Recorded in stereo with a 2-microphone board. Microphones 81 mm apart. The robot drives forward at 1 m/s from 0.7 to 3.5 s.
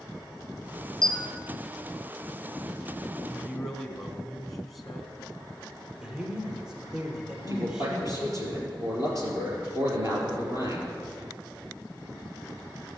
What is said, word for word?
You really believe you said? The New is clearly People fight for dedication. Switzerland or Luxembourg or the mouth of the Rhine.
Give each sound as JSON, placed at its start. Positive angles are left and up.
{"t": 1.0, "sound": "a bell", "side_deg": 5, "distance_m": 0.8}
{"t": 3.3, "sound": "a man speaking", "side_deg": 0, "distance_m": 1.3}
{"t": 6.0, "sound": "a man speaking", "side_deg": -10, "distance_m": 3.5}
{"t": 7.5, "sound": "a man speaking", "side_deg": -40, "distance_m": 4.5}